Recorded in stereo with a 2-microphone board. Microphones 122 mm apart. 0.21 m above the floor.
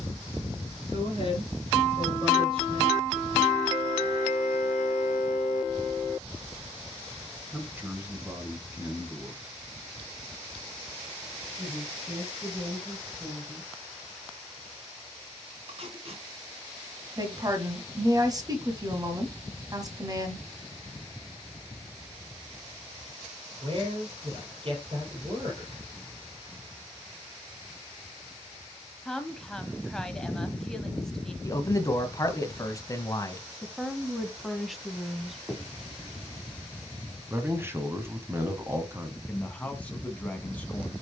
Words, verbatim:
Go ahead and let it stretch. Temperature of the body can endure. It is just beginning to cool. Beg pardon. May I speak with you a moment? Asked the man. Where did I get that word? Come, come, cried Emma, feeling his defeat. He opened the door, partly at first, then wide. The firm who had furnished the rooms. Rubbing shoulders with men of all kinds. In the house of the Dragon Scorn.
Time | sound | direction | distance
0.9 | a woman speaking | 60° right (ahead or behind) | 4 m
7.5 | a man speaking | 15° right (ahead or behind) | 2.5 m
11.6 | a woman speaking | 5° left (ahead or behind) | 3 m
15.7 | tape being pulled | 55° right (ahead or behind) | 1.8 m
17.2 | a woman speaking | 30° right (ahead or behind) | 1.2 m
23.6 | a man speaking | 50° right (ahead or behind) | 4 m
29.1 | a woman speaking | 5° left (ahead or behind) | 0.9 m
31.4 | a man speaking | 25° left (ahead or behind) | 1.1 m
33.6 | a woman speaking | centre (ahead or behind) | 1.2 m
35.5 | a finger snap | 15° right (ahead or behind) | 1.6 m
37.3 | a man speaking | 20° right (ahead or behind) | 1.1 m
39.3 | a man speaking | 10° left (ahead or behind) | 1.5 m